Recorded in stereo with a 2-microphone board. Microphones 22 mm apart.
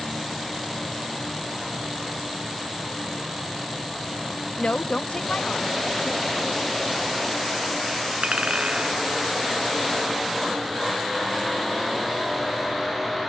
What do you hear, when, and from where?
4.6 s a woman speaking: 60° left (ahead or behind); by 6.5 s 75° left (ahead or behind)
8.2 s a clink: 80° right